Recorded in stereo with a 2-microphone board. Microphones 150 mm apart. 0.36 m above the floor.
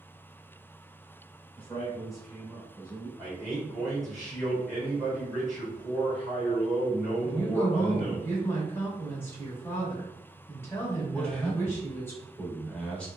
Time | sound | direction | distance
1.6 | a man speaking | 10° left (ahead or behind) | 1.1 m
3.2 | a man speaking | centre (ahead or behind) | 1.4 m
7.2 | a woman speaking | 15° left (ahead or behind) | 1.0 m
11.1 | a man speaking | 10° left (ahead or behind) | 0.8 m